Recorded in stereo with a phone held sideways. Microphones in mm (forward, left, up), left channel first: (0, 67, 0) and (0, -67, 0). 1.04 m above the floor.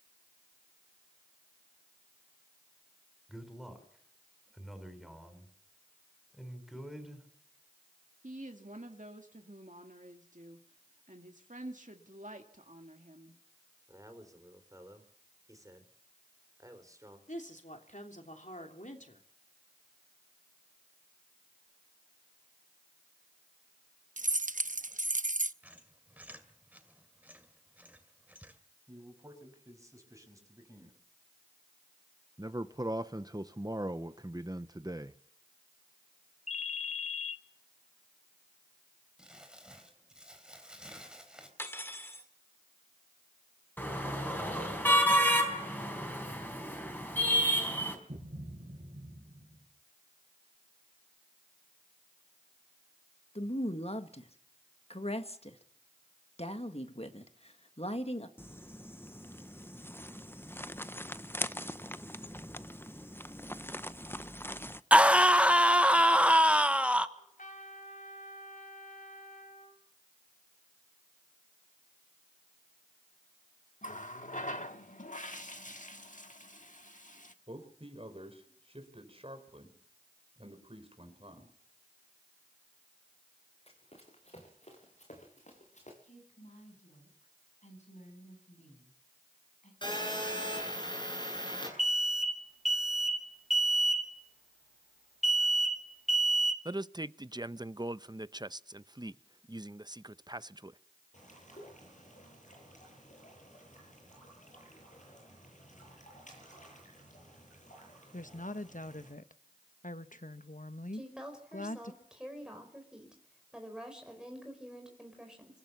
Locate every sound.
3.3 s a man speaking: centre (ahead or behind), 4.5 m
8.2 s a woman speaking: 70° right (ahead or behind), 1.9 m
13.9 s a man speaking: 25° right (ahead or behind), 3.5 m
17.3 s a woman speaking: 65° left (ahead or behind), 3 m
24.2 s keys jangling: 75° right (ahead or behind), 0.7 m
25.6 s a squeak: 10° right (ahead or behind), 2 m
28.9 s a man speaking: 25° right (ahead or behind), 6 m
32.4 s a man speaking: 30° right (ahead or behind), 0.8 m
36.5 s a ringtone: 65° left (ahead or behind), 1.4 m
39.2 s crumpling: 5° right (ahead or behind), 4 m
41.6 s cutlery clinking: 20° left (ahead or behind), 2 m
43.8 s a car horn: 15° left (ahead or behind), 4 m
48.1 s a thud: 85° right, 6 m
53.4 s a woman speaking: 50° left (ahead or behind), 1.6 m
58.4 s crumpling: 15° left (ahead or behind), 0.7 m
64.9 s a scream: 10° right (ahead or behind), 1.2 m
67.2 s a trumpet: 70° left (ahead or behind), 3 m
73.8 s a running tap: 70° left (ahead or behind), 1.5 m
77.5 s a man speaking: 45° right (ahead or behind), 4.5 m
83.7 s running footsteps: 45° left (ahead or behind), 6 m; by 85.9 s 60° left (ahead or behind), 7 m
86.0 s a woman speaking: 60° left (ahead or behind), 9 m
89.8 s a phone buzzing: 35° left (ahead or behind), 9.5 m
91.8 s an alarm: centre (ahead or behind), 1.4 m
96.7 s a man speaking: 30° right (ahead or behind), 0.6 m
101.1 s a bird: 65° left (ahead or behind), 8.5 m
108.1 s a woman speaking: 75° left (ahead or behind), 1.0 m
110.9 s a woman speaking: 5° right (ahead or behind), 4.5 m